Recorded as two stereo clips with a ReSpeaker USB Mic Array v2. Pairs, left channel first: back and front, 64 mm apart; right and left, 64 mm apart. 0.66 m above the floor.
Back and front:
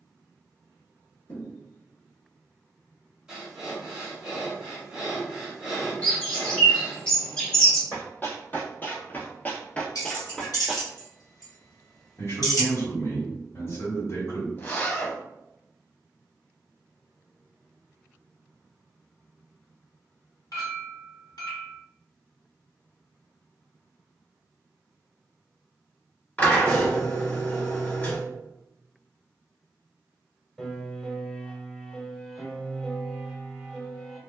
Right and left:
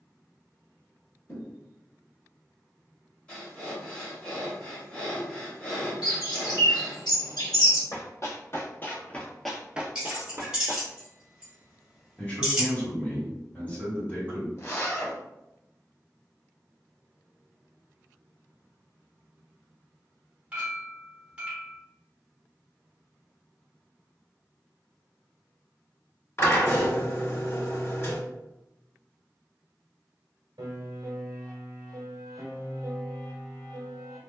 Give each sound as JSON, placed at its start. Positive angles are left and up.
{"t": 1.3, "sound": "a thud", "azimuth_deg": -145, "distance_m": 1.4}
{"t": 3.3, "sound": "breathing", "azimuth_deg": -60, "distance_m": 1.2}
{"t": 6.0, "sound": "a bird", "azimuth_deg": -105, "distance_m": 0.9}
{"t": 7.9, "sound": "running footsteps", "azimuth_deg": -120, "distance_m": 1.3}
{"t": 9.9, "sound": "keys jangling", "azimuth_deg": 165, "distance_m": 1.5}
{"t": 12.2, "sound": "a man speaking", "azimuth_deg": -145, "distance_m": 1.7}
{"t": 14.6, "sound": "a zipper", "azimuth_deg": -130, "distance_m": 0.7}
{"t": 20.5, "sound": "a clink", "azimuth_deg": 160, "distance_m": 1.2}
{"t": 26.4, "sound": "a drill", "azimuth_deg": -120, "distance_m": 1.8}
{"t": 30.6, "sound": "a piano", "azimuth_deg": 95, "distance_m": 0.8}